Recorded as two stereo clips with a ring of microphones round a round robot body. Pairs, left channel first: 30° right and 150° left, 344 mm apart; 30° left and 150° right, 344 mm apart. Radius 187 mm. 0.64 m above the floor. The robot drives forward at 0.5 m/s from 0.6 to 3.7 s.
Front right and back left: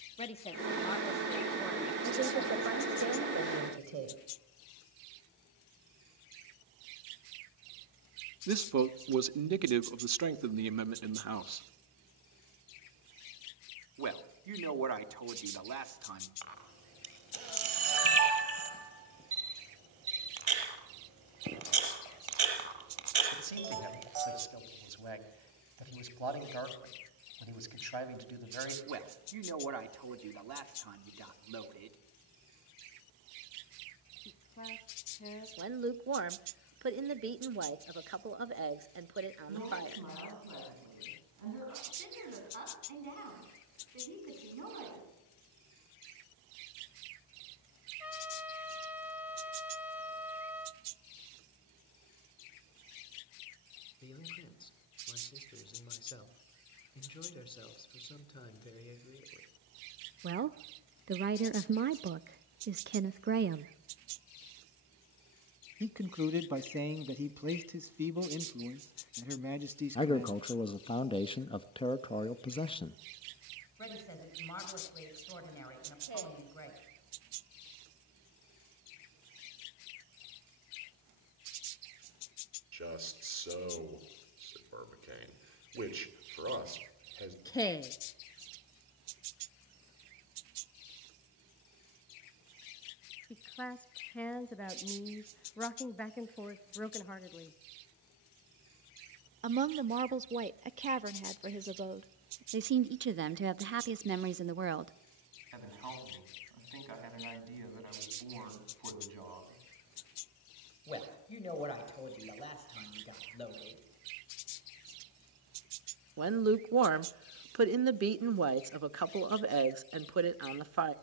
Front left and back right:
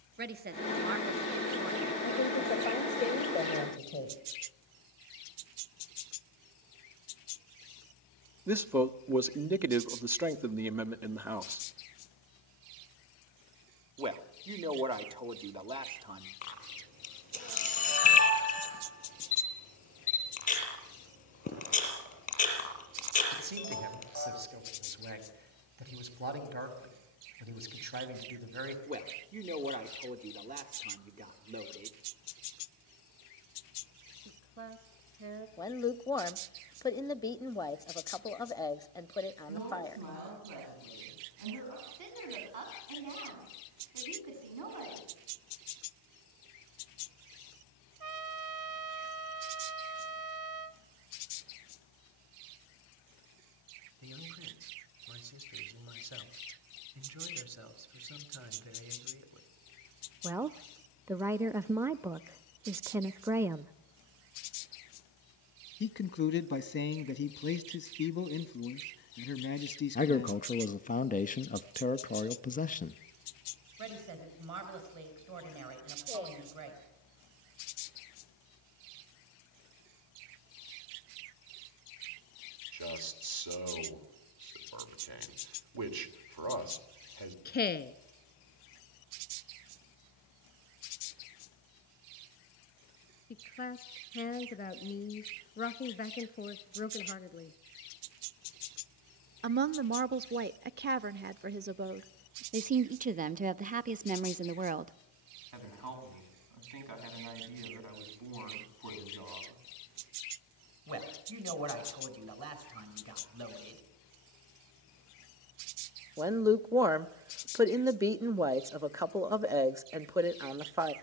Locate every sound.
0.2 s a woman speaking: 100° right, 1.6 m; by 1.9 s 125° right, 1.8 m
2.0 s a woman speaking: 90° left, 2.5 m; by 4.2 s 110° left, 3 m
8.5 s a man speaking: 130° left, 1.1 m
14.0 s a man speaking: 135° left, 1.8 m
16.4 s a camera shutter: 100° left, 6.5 m
23.3 s a man speaking: 150° left, 4 m
28.9 s a man speaking: 145° left, 1.7 m
34.2 s a woman speaking: 95° right, 1.2 m
35.6 s a woman speaking: 110° left, 1.0 m
39.5 s a woman speaking: 175° right, 9 m
41.9 s a woman speaking: 145° right, 7.5 m
48.0 s a trumpet: 125° right, 1.3 m
54.0 s a man speaking: 105° right, 3 m
60.2 s a woman speaking: 135° left, 0.5 m
65.8 s a man speaking: 70° left, 0.9 m
70.0 s a man speaking: 20° left, 0.8 m
73.8 s a woman speaking: 110° right, 4 m
76.0 s a woman speaking: 135° left, 3.5 m
82.7 s a man speaking: 160° right, 3 m
87.5 s a woman speaking: 40° left, 1.0 m
93.3 s a woman speaking: 50° left, 1.1 m
99.4 s a woman speaking: 165° right, 0.6 m
102.5 s a woman speaking: 165° left, 0.6 m
105.5 s a woman speaking: 175° left, 6.5 m
110.9 s a man speaking: 100° right, 4.5 m
116.2 s a woman speaking: 130° left, 0.9 m